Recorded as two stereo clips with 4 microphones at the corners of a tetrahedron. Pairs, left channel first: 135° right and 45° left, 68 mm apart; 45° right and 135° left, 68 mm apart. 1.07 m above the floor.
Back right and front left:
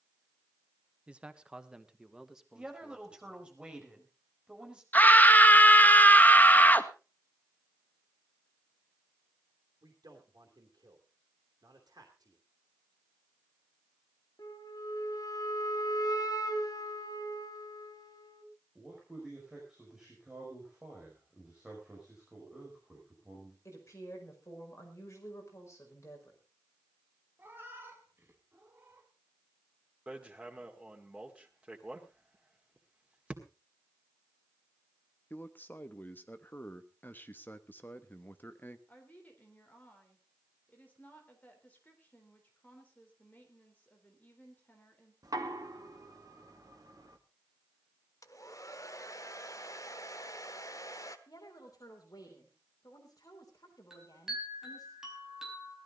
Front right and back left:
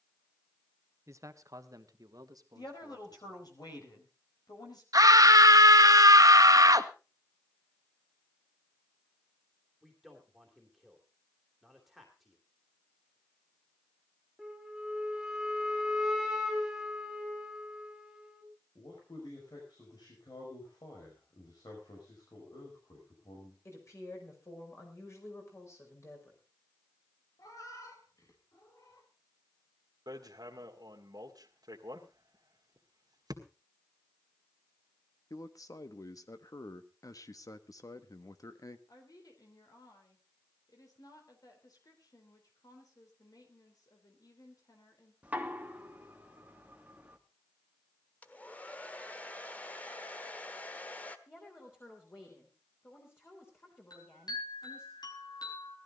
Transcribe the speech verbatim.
These facts caused them to be well disposed. The other little turtles waited, but when his ah! We don't want him killed, not attacked, you. What were the effects of the Chicago fire and the San Francisco earthquake upon... It appeared in a form unusually repulsive and deadly. Sledgehammer on mulch, take one. He looked sideways at her as she sat beside him with her ankle. I read it in your eye. It is not of that description which promises the maintenance of an even tenor and... The other little turtles waited, but when his toe was comfortable again, and his...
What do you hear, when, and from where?
1.1 s a man speaking: 115° left, 1.1 m; by 3.5 s 130° left, 2 m
2.5 s a woman speaking: 30° right, 5 m
4.9 s a scream: 160° left, 1.4 m
9.8 s a man speaking: 45° left, 3 m
14.4 s a flute: 140° right, 2 m
18.8 s a man speaking: 35° right, 6 m
23.6 s a woman speaking: 90° right, 5 m
27.4 s a cat meowing: 10° right, 2.5 m
30.1 s hammering: 120° left, 1.9 m
35.3 s a man speaking: 75° right, 1.2 m
38.9 s a woman speaking: 70° right, 3.5 m
45.2 s knocking: 65° left, 1.6 m
48.2 s a hair dryer: 110° right, 1.2 m
51.3 s a woman speaking: 100° right, 3.5 m
53.9 s a chime: 40° right, 4.5 m